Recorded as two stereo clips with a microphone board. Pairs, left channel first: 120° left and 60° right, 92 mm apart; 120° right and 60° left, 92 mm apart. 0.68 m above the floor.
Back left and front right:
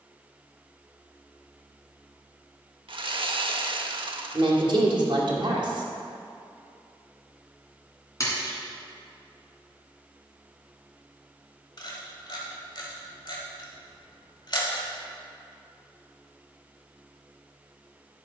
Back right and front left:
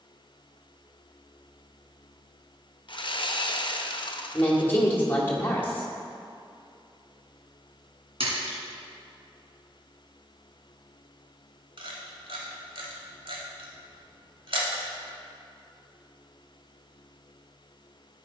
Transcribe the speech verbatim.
Men continued his life to Paris.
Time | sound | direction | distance
2.9 | sawing | 85° right | 0.6 m
4.3 | a woman speaking | 55° right | 1.7 m
8.2 | a splash | 65° left | 2.5 m
11.8 | a camera shutter | 85° left | 1.6 m